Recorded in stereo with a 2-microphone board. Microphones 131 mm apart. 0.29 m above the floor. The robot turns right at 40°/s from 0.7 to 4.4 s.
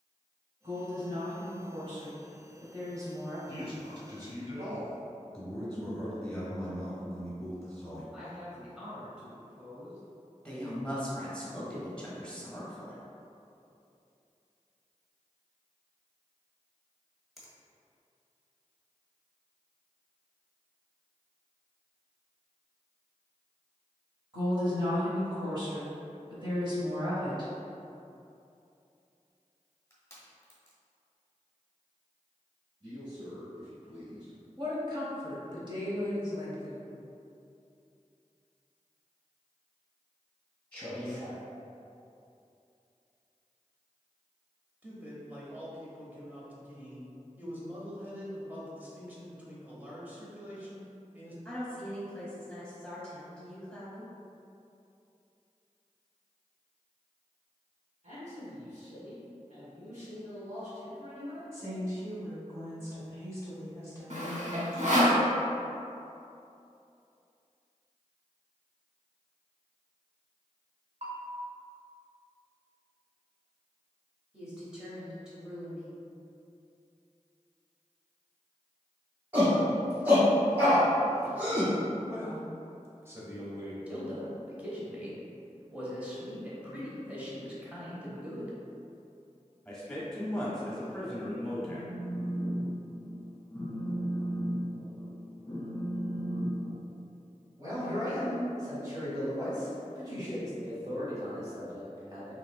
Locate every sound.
0.6 s a woman speaking: 130° right, 1.5 m; by 3.4 s 25° right, 1.5 m
3.5 s a man speaking: 80° right, 1.4 m; by 5.0 s 45° right, 1.4 m
5.3 s a man speaking: 10° left (ahead or behind), 1.5 m
8.1 s a man speaking: 10° right (ahead or behind), 1.6 m
10.4 s a woman speaking: 10° left (ahead or behind), 1.3 m
17.4 s a finger snap: centre (ahead or behind), 1.0 m
24.3 s a woman speaking: 35° right (ahead or behind), 1.9 m
29.9 s crushing: 20° left (ahead or behind), 0.9 m
32.8 s a man speaking: 35° right (ahead or behind), 1.7 m
34.6 s a woman speaking: 35° right (ahead or behind), 1.0 m
40.7 s a man speaking: 15° left (ahead or behind), 1.4 m
44.8 s a man speaking: 15° right (ahead or behind), 0.9 m
51.5 s a woman speaking: 5° left (ahead or behind), 1.5 m
58.0 s a man speaking: 65° right (ahead or behind), 1.9 m
61.5 s a woman speaking: 20° right (ahead or behind), 1.8 m
64.1 s sawing: 65° right (ahead or behind), 0.7 m
71.0 s a bell: 60° right (ahead or behind), 0.9 m
74.3 s a woman speaking: 5° right (ahead or behind), 1.1 m
79.3 s a shout: 15° right (ahead or behind), 1.8 m
82.0 s a man speaking: 20° right (ahead or behind), 0.9 m
83.9 s a man speaking: 10° right (ahead or behind), 0.9 m
89.7 s a man speaking: 5° left (ahead or behind), 1.4 m
91.6 s a phone buzzing: 15° left (ahead or behind), 1.9 m
97.6 s a man speaking: 30° right (ahead or behind), 1.9 m
100.6 s a man speaking: 30° right (ahead or behind), 1.4 m